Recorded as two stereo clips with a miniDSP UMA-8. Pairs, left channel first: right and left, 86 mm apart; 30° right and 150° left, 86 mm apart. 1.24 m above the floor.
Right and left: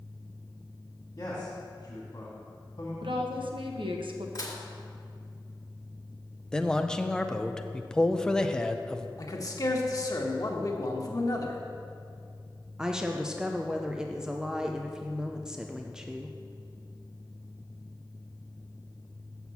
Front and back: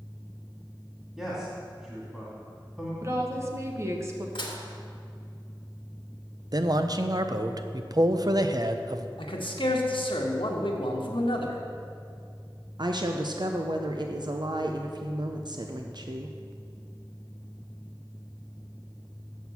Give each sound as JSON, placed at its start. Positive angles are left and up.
{"t": 1.2, "sound": "a man speaking", "azimuth_deg": -130, "distance_m": 1.8}
{"t": 3.0, "sound": "a woman speaking", "azimuth_deg": 95, "distance_m": 1.2}
{"t": 4.3, "sound": "dishes clattering", "azimuth_deg": -45, "distance_m": 1.2}
{"t": 6.5, "sound": "a man speaking", "azimuth_deg": -170, "distance_m": 0.5}
{"t": 9.2, "sound": "a man speaking", "azimuth_deg": -45, "distance_m": 1.3}
{"t": 12.8, "sound": "a woman speaking", "azimuth_deg": 170, "distance_m": 0.5}